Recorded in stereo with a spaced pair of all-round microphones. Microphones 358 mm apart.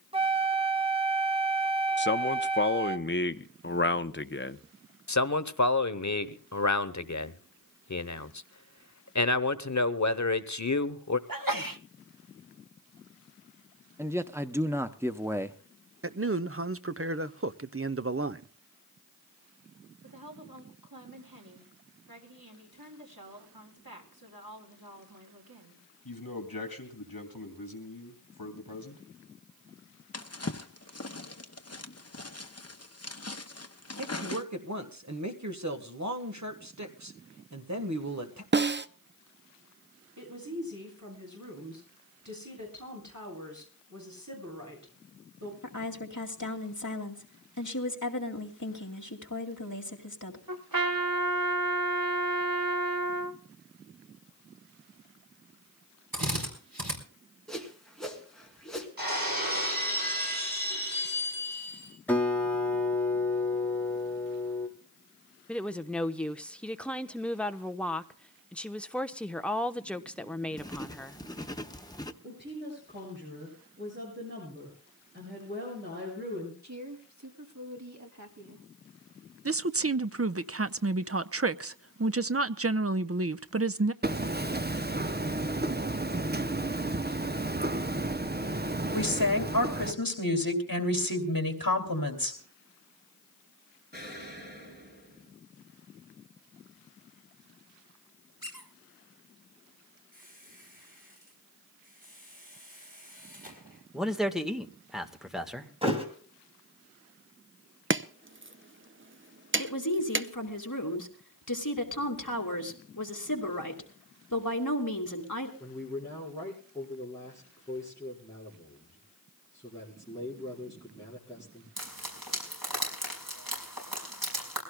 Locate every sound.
0.1 s a flute: 15° right (ahead or behind), 0.6 m
2.0 s a man speaking: 30° left (ahead or behind), 0.7 m
5.1 s a man speaking: 50° left (ahead or behind), 0.9 m
11.3 s a sneeze: 65° right (ahead or behind), 1.3 m
14.0 s a man speaking: 5° right (ahead or behind), 0.6 m
16.0 s a man speaking: 40° right (ahead or behind), 0.7 m
20.0 s a woman speaking: 80° right, 4.5 m
26.1 s a man speaking: 75° left (ahead or behind), 2.5 m
30.1 s a drawer: 45° left (ahead or behind), 0.9 m
34.0 s a woman speaking: 50° right (ahead or behind), 1.4 m
38.5 s a snare drum: 30° right (ahead or behind), 0.5 m
40.2 s a woman speaking: 55° right (ahead or behind), 7 m
45.6 s a woman speaking: 55° left (ahead or behind), 2.5 m
50.5 s a trumpet: 70° right (ahead or behind), 3 m
56.1 s a drill: 75° right (ahead or behind), 4 m
57.5 s a whoosh: centre (ahead or behind), 2.5 m
59.0 s breaking glass: 75° right (ahead or behind), 7.5 m
62.1 s a guitar: 5° left (ahead or behind), 2.5 m
65.5 s a woman speaking: 5° left (ahead or behind), 0.9 m
70.6 s writing: 10° left (ahead or behind), 0.8 m
72.2 s a woman speaking: 30° right (ahead or behind), 7 m
76.6 s a woman speaking: 50° right (ahead or behind), 2.5 m
79.5 s a woman speaking: 40° right (ahead or behind), 0.5 m
84.0 s hammering: 25° right (ahead or behind), 0.6 m
88.9 s a woman speaking: 65° left (ahead or behind), 3 m
93.9 s an explosion: 25° right (ahead or behind), 5.5 m
98.4 s a squeak: 80° right, 6 m
100.1 s a squeak: 75° right (ahead or behind), 5 m
103.9 s a man speaking: centre (ahead or behind), 1.3 m
105.8 s a thud: 15° right (ahead or behind), 3 m
107.9 s chopping: 35° right (ahead or behind), 0.6 m
109.6 s a woman speaking: 60° left (ahead or behind), 2.5 m
115.6 s a man speaking: 10° left (ahead or behind), 5 m
121.8 s frying: 80° right, 5 m